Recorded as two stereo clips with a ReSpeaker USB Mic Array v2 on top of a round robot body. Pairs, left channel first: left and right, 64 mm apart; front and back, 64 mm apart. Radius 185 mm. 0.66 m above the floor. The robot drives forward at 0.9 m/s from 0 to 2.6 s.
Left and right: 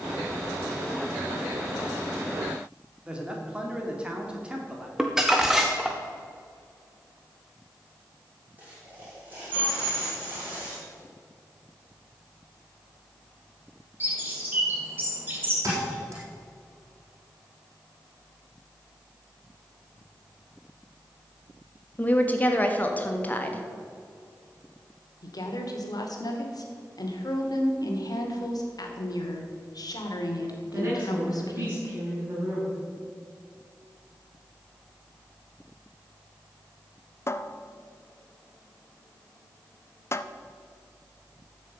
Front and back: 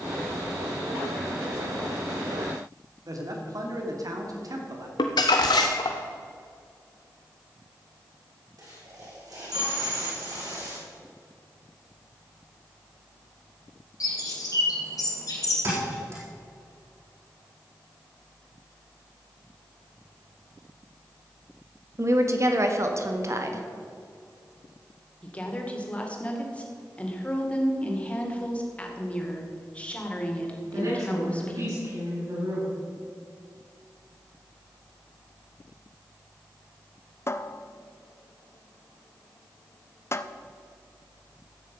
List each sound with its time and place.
3.1 s a man speaking: 165° right, 2.5 m
5.0 s crumpling: 5° right, 0.5 m
8.6 s a dropped coin: 155° right, 5.5 m
14.0 s a bird: 30° right, 4.5 m
15.6 s a thud: 135° right, 4.5 m
22.0 s a woman speaking: 150° left, 1.8 m
25.2 s a woman speaking: 70° left, 2 m
30.6 s a woman speaking: 155° right, 6 m
37.3 s a cupboard door: 45° left, 0.7 m